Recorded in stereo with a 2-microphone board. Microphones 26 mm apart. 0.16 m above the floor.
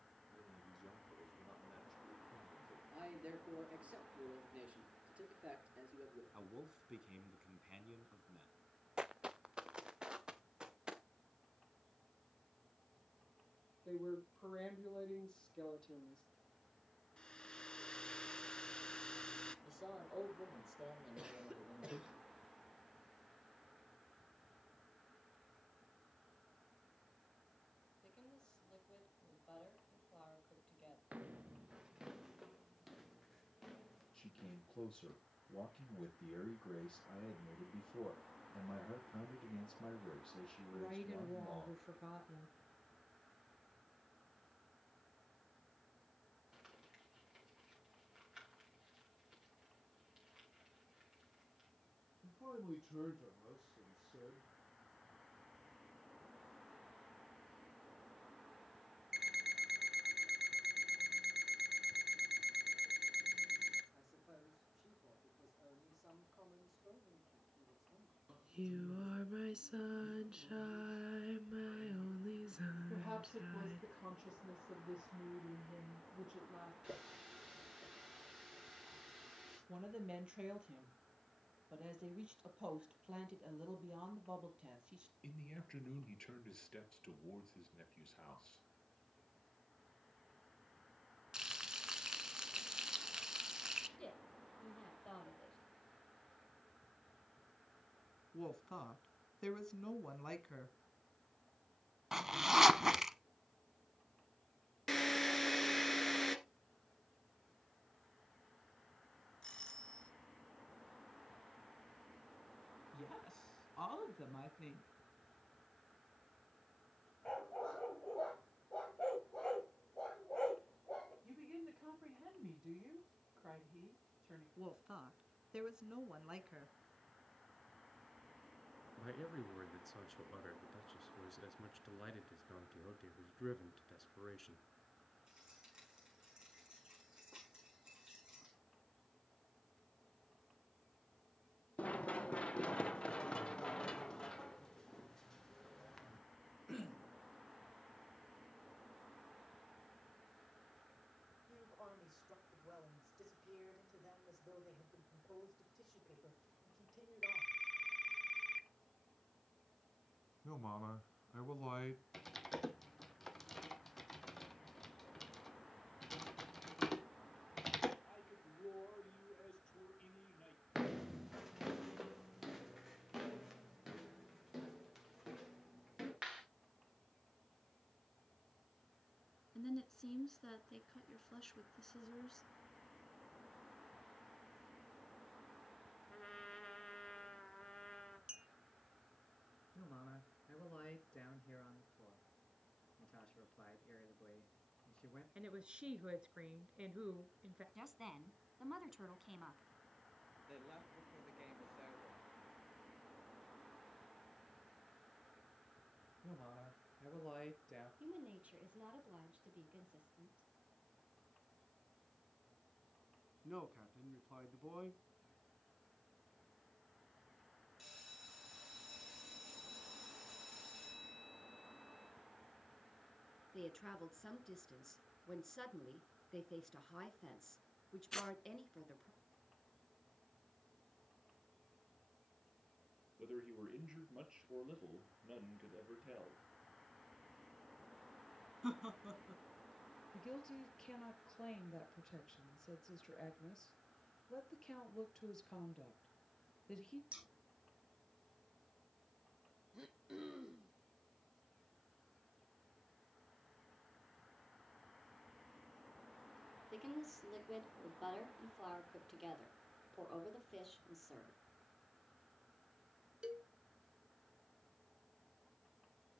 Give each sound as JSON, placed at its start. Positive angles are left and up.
{"t": 0.3, "sound": "a man speaking", "side_deg": 0, "distance_m": 6.0}
{"t": 2.9, "sound": "a man speaking", "side_deg": -60, "distance_m": 4.0}
{"t": 6.3, "sound": "a man speaking", "side_deg": -30, "distance_m": 1.4}
{"t": 9.0, "sound": "footsteps", "side_deg": -35, "distance_m": 0.6}
{"t": 13.8, "sound": "a woman speaking", "side_deg": 20, "distance_m": 5.0}
{"t": 17.2, "sound": "a hair dryer", "side_deg": 40, "distance_m": 0.7}
{"t": 19.6, "sound": "a man speaking", "side_deg": -15, "distance_m": 6.0}
{"t": 21.2, "sound": "a cough", "side_deg": -40, "distance_m": 2.5}
{"t": 28.0, "sound": "a woman speaking", "side_deg": 30, "distance_m": 5.5}
{"t": 31.1, "sound": "footsteps", "side_deg": -75, "distance_m": 0.6}
{"t": 34.1, "sound": "a man speaking", "side_deg": 10, "distance_m": 4.5}
{"t": 40.7, "sound": "a woman speaking", "side_deg": -5, "distance_m": 3.0}
{"t": 46.5, "sound": "crumpling", "side_deg": -25, "distance_m": 7.5}
{"t": 52.2, "sound": "a man speaking", "side_deg": -15, "distance_m": 3.5}
{"t": 59.1, "sound": "an alarm clock", "side_deg": -20, "distance_m": 1.9}
{"t": 63.9, "sound": "a man speaking", "side_deg": -10, "distance_m": 7.5}
{"t": 68.3, "sound": "singing", "side_deg": -30, "distance_m": 0.8}
{"t": 72.9, "sound": "a woman speaking", "side_deg": -35, "distance_m": 4.0}
{"t": 76.8, "sound": "a running tap", "side_deg": -35, "distance_m": 9.0}
{"t": 79.7, "sound": "a woman speaking", "side_deg": -40, "distance_m": 3.5}
{"t": 85.2, "sound": "a man speaking", "side_deg": 25, "distance_m": 3.0}
{"t": 91.3, "sound": "frying", "side_deg": -30, "distance_m": 1.5}
{"t": 94.0, "sound": "a woman speaking", "side_deg": 35, "distance_m": 4.5}
{"t": 98.3, "sound": "a woman speaking", "side_deg": 25, "distance_m": 1.2}
{"t": 102.1, "sound": "a zipper", "side_deg": -15, "distance_m": 0.8}
{"t": 104.9, "sound": "a drill", "side_deg": 10, "distance_m": 1.3}
{"t": 109.4, "sound": "a doorbell", "side_deg": 30, "distance_m": 2.5}
{"t": 112.9, "sound": "a woman speaking", "side_deg": 20, "distance_m": 1.7}
{"t": 117.2, "sound": "a dog barking", "side_deg": 35, "distance_m": 4.5}
{"t": 121.2, "sound": "a woman speaking", "side_deg": -30, "distance_m": 8.5}
{"t": 124.6, "sound": "a woman speaking", "side_deg": -35, "distance_m": 1.2}
{"t": 129.0, "sound": "a man speaking", "side_deg": 5, "distance_m": 1.6}
{"t": 135.3, "sound": "keys jangling", "side_deg": -35, "distance_m": 8.0}
{"t": 141.8, "sound": "running footsteps", "side_deg": 70, "distance_m": 1.6}
{"t": 146.7, "sound": "throat clearing", "side_deg": 10, "distance_m": 5.5}
{"t": 151.5, "sound": "a man speaking", "side_deg": 0, "distance_m": 7.0}
{"t": 157.2, "sound": "a phone ringing", "side_deg": 15, "distance_m": 0.6}
{"t": 160.4, "sound": "a man speaking", "side_deg": 25, "distance_m": 1.1}
{"t": 162.1, "sound": "typing on a keyboard", "side_deg": 10, "distance_m": 1.1}
{"t": 168.0, "sound": "a man speaking", "side_deg": 35, "distance_m": 3.5}
{"t": 170.8, "sound": "footsteps", "side_deg": -10, "distance_m": 0.7}
{"t": 176.2, "sound": "a clap", "side_deg": -35, "distance_m": 8.5}
{"t": 179.6, "sound": "a woman speaking", "side_deg": 20, "distance_m": 1.6}
{"t": 186.1, "sound": "a trumpet", "side_deg": 20, "distance_m": 2.5}
{"t": 188.3, "sound": "a clink", "side_deg": -45, "distance_m": 0.9}
{"t": 189.8, "sound": "a man speaking", "side_deg": 40, "distance_m": 2.5}
{"t": 195.3, "sound": "a woman speaking", "side_deg": -40, "distance_m": 1.8}
{"t": 197.8, "sound": "a woman speaking", "side_deg": -10, "distance_m": 1.2}
{"t": 200.5, "sound": "a woman speaking", "side_deg": -20, "distance_m": 3.5}
{"t": 206.2, "sound": "a man speaking", "side_deg": 15, "distance_m": 3.5}
{"t": 208.0, "sound": "a woman speaking", "side_deg": -60, "distance_m": 4.0}
{"t": 213.4, "sound": "a man speaking", "side_deg": -20, "distance_m": 1.4}
{"t": 217.8, "sound": "a bell", "side_deg": -10, "distance_m": 7.5}
{"t": 223.5, "sound": "a woman speaking", "side_deg": 15, "distance_m": 2.0}
{"t": 228.1, "sound": "tearing paper", "side_deg": 25, "distance_m": 0.6}
{"t": 233.2, "sound": "a man speaking", "side_deg": -25, "distance_m": 3.0}
{"t": 238.6, "sound": "laughter", "side_deg": -20, "distance_m": 1.1}
{"t": 240.1, "sound": "a woman speaking", "side_deg": 20, "distance_m": 3.0}
{"t": 247.1, "sound": "scissors", "side_deg": -45, "distance_m": 6.5}
{"t": 249.7, "sound": "throat clearing", "side_deg": -25, "distance_m": 1.2}
{"t": 256.7, "sound": "a woman speaking", "side_deg": 0, "distance_m": 5.0}
{"t": 263.2, "sound": "a cowbell", "side_deg": -45, "distance_m": 1.6}